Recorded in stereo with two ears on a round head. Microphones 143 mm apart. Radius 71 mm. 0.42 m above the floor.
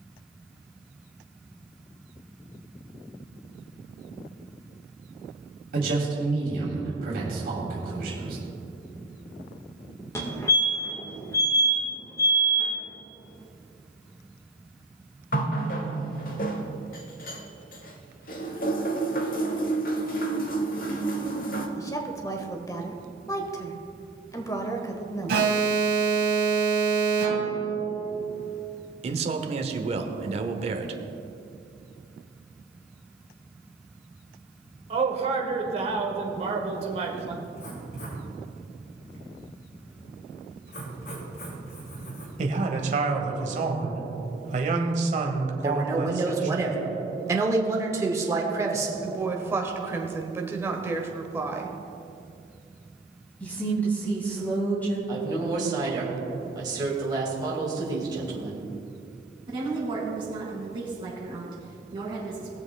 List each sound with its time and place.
5.7 s a man speaking: 60° right (ahead or behind), 3 m
10.2 s a fire alarm: 20° left (ahead or behind), 2.0 m
15.3 s a running tap: 55° left (ahead or behind), 1.1 m
21.8 s a woman speaking: 20° left (ahead or behind), 1.3 m
25.3 s an alarm: 65° right (ahead or behind), 1.6 m
29.0 s a man speaking: 40° right (ahead or behind), 1.1 m
34.9 s a man speaking: 40° right (ahead or behind), 1.8 m
37.4 s writing: 75° left (ahead or behind), 4 m
42.4 s a man speaking: 50° right (ahead or behind), 1.6 m
45.6 s a man speaking: 20° right (ahead or behind), 1.1 m
49.0 s a woman speaking: 15° right (ahead or behind), 1.3 m
53.4 s a woman speaking: 10° left (ahead or behind), 3 m
55.1 s a woman speaking: 25° right (ahead or behind), 2.5 m
59.5 s a woman speaking: 30° right (ahead or behind), 4 m